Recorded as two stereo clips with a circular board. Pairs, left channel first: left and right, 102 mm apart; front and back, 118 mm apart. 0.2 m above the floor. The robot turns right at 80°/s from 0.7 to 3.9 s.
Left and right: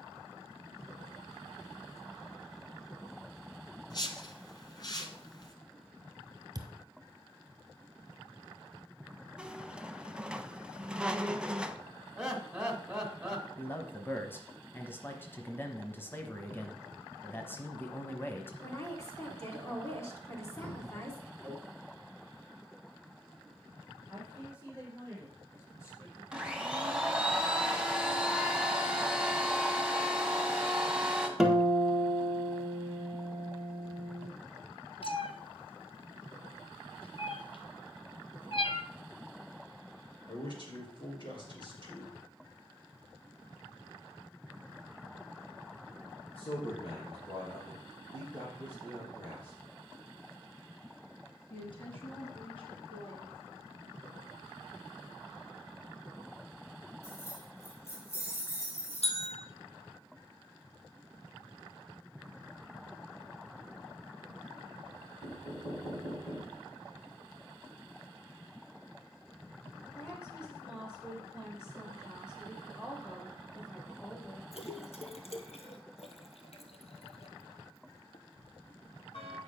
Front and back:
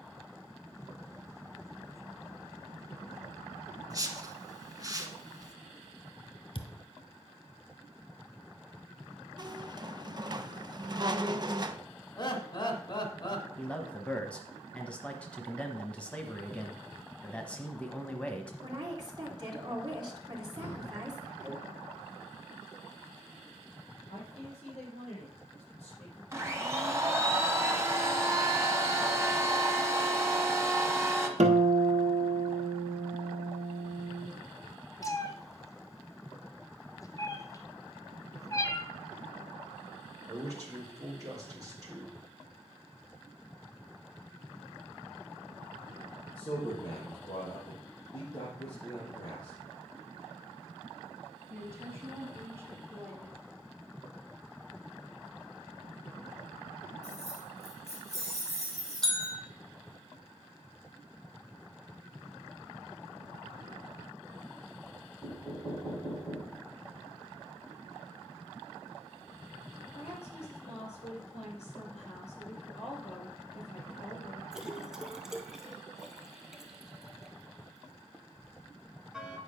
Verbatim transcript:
He loved the birds, and disliked to condemn them to slavery again, but that seemed the only way to... When I expected or wished for the sacrifice... How can you see they wanted it? I wish to do full justice to sober man was brought up with weak got whiskey on the grass. The intentional breach of law. Perhaps Missus Moss would have claimed still the house where we could all go with her cold.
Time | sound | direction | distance
3.9 | a whoosh | 130° left | 1.2 m
6.5 | a thud | 35° right | 1.1 m
9.4 | a squeak | 165° right | 0.5 m
12.2 | laughter | 15° right | 1.7 m
13.6 | a man speaking | 65° left | 1.0 m
18.6 | a woman speaking | 145° left | 2 m
20.6 | breathing | 20° left | 5.5 m
24.1 | a man speaking | 30° left | 5.5 m
26.3 | a blender | 160° right | 1.3 m
31.4 | a guitar | 175° right | 1.3 m
35.0 | a cat meowing | 60° left | 0.8 m
40.3 | a man speaking | 125° left | 3.5 m
46.4 | a man speaking | 55° left | 4.5 m
51.5 | a woman speaking | 115° left | 3.5 m
57.0 | keys jangling | 30° left | 4 m
59.0 | a bell | 85° left | 1.9 m
65.2 | knocking | 65° left | 5.5 m
69.9 | a woman speaking | 25° left | 5.5 m
74.5 | a splash | 95° left | 0.9 m
78.4 | a bell | 100° left | 1.8 m